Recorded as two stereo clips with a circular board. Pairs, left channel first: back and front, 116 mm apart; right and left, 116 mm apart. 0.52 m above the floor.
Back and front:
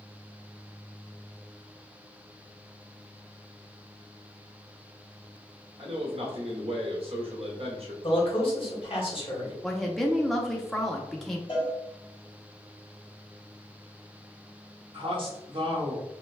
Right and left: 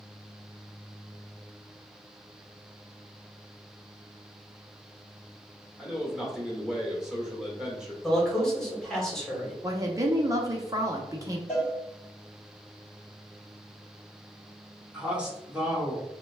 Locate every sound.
5.8 s a man speaking: 5° left, 1.5 m
8.0 s a man speaking: 175° right, 1.8 m
9.6 s a woman speaking: 95° left, 0.7 m
11.5 s a cowbell: 160° right, 2 m
14.9 s a man speaking: 10° left, 1.6 m